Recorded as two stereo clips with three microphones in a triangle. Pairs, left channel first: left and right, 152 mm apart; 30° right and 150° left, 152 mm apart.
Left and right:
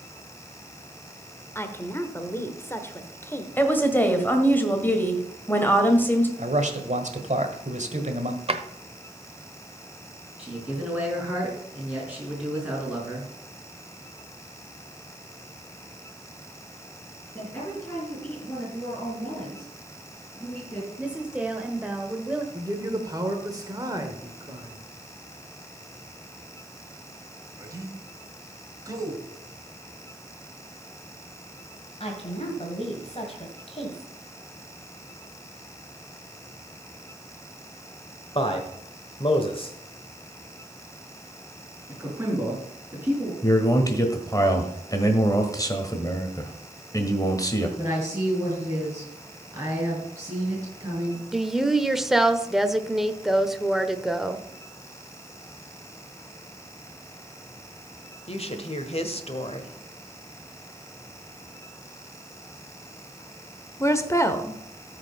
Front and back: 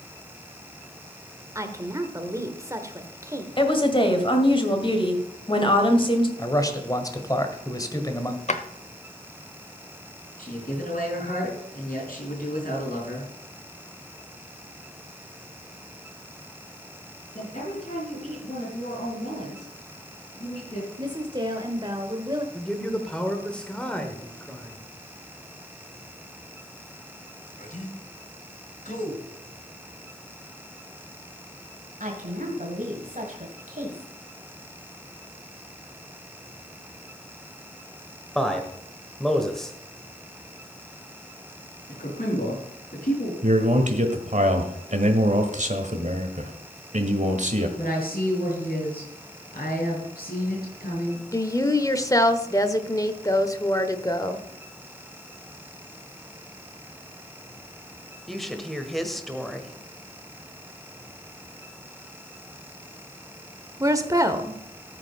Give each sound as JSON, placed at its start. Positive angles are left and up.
{"t": 1.6, "sound": "a woman speaking", "azimuth_deg": 130, "distance_m": 1.2}
{"t": 3.6, "sound": "a woman speaking", "azimuth_deg": 15, "distance_m": 1.9}
{"t": 6.4, "sound": "a man speaking", "azimuth_deg": -90, "distance_m": 1.6}
{"t": 8.5, "sound": "a drawer", "azimuth_deg": -55, "distance_m": 0.9}
{"t": 10.4, "sound": "a man speaking", "azimuth_deg": -10, "distance_m": 5.0}
{"t": 17.4, "sound": "a woman speaking", "azimuth_deg": 20, "distance_m": 7.0}
{"t": 21.0, "sound": "a woman speaking", "azimuth_deg": -165, "distance_m": 1.0}
{"t": 22.5, "sound": "a man speaking", "azimuth_deg": -105, "distance_m": 1.2}
{"t": 27.6, "sound": "a man speaking", "azimuth_deg": -25, "distance_m": 2.5}
{"t": 32.0, "sound": "a woman speaking", "azimuth_deg": 130, "distance_m": 1.8}
{"t": 38.4, "sound": "a man speaking", "azimuth_deg": 55, "distance_m": 1.1}
{"t": 41.9, "sound": "a man speaking", "azimuth_deg": -15, "distance_m": 5.0}
{"t": 43.4, "sound": "a man speaking", "azimuth_deg": 150, "distance_m": 1.4}
{"t": 47.8, "sound": "a woman speaking", "azimuth_deg": -20, "distance_m": 7.0}
{"t": 51.3, "sound": "a woman speaking", "azimuth_deg": -5, "distance_m": 0.8}
{"t": 58.3, "sound": "a woman speaking", "azimuth_deg": 60, "distance_m": 1.2}
{"t": 63.8, "sound": "a woman speaking", "azimuth_deg": 125, "distance_m": 1.0}